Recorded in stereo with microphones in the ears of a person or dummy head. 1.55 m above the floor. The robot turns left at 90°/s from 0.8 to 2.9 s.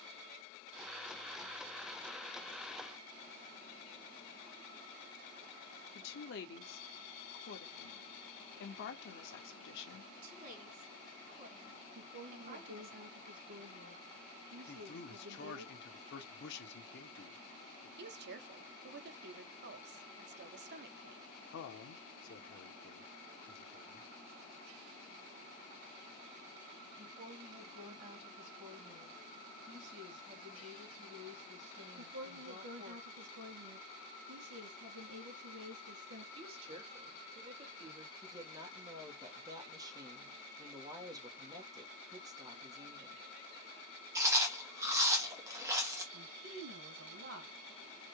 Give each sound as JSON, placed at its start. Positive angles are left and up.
{"t": 6.0, "sound": "a woman speaking", "side_deg": 65, "distance_m": 1.2}
{"t": 10.1, "sound": "a woman speaking", "side_deg": -50, "distance_m": 3.0}
{"t": 11.9, "sound": "a woman speaking", "side_deg": -85, "distance_m": 2.5}
{"t": 14.7, "sound": "a man speaking", "side_deg": 65, "distance_m": 1.2}
{"t": 18.0, "sound": "a woman speaking", "side_deg": -60, "distance_m": 0.8}
{"t": 21.5, "sound": "a man speaking", "side_deg": 65, "distance_m": 0.8}
{"t": 27.0, "sound": "a woman speaking", "side_deg": -35, "distance_m": 2.5}
{"t": 32.0, "sound": "a woman speaking", "side_deg": -85, "distance_m": 2.0}
{"t": 36.4, "sound": "a woman speaking", "side_deg": -35, "distance_m": 2.0}
{"t": 38.2, "sound": "a woman speaking", "side_deg": -20, "distance_m": 1.5}
{"t": 44.1, "sound": "chewing", "side_deg": -15, "distance_m": 1.3}
{"t": 46.1, "sound": "a woman speaking", "side_deg": -85, "distance_m": 1.8}